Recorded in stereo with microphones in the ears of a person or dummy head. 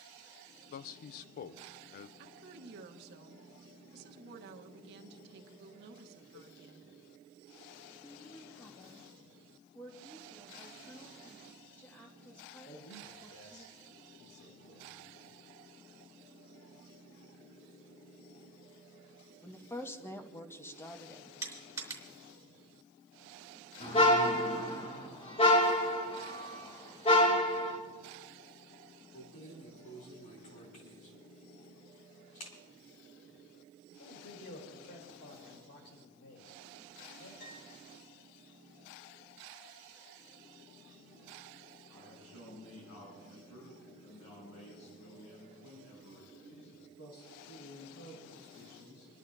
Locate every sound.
0.7 s a man speaking: 50° left (ahead or behind), 0.5 m
2.2 s a woman speaking: 60° right (ahead or behind), 1.3 m
6.3 s a cowbell: 60° left (ahead or behind), 3 m
8.0 s a woman speaking: 10° left (ahead or behind), 1.5 m
12.6 s a man speaking: 90° left, 3 m
19.4 s a woman speaking: 10° left (ahead or behind), 1.2 m
21.4 s crushing: 15° right (ahead or behind), 3.5 m
23.8 s a car horn: 35° left (ahead or behind), 2.5 m
29.1 s keys jangling: 40° left (ahead or behind), 3.5 m
33.9 s a man speaking: 55° left (ahead or behind), 3.5 m
37.4 s a piano: 50° left (ahead or behind), 4 m
41.9 s a man speaking: 85° left, 8 m
47.0 s a man speaking: 85° left, 3 m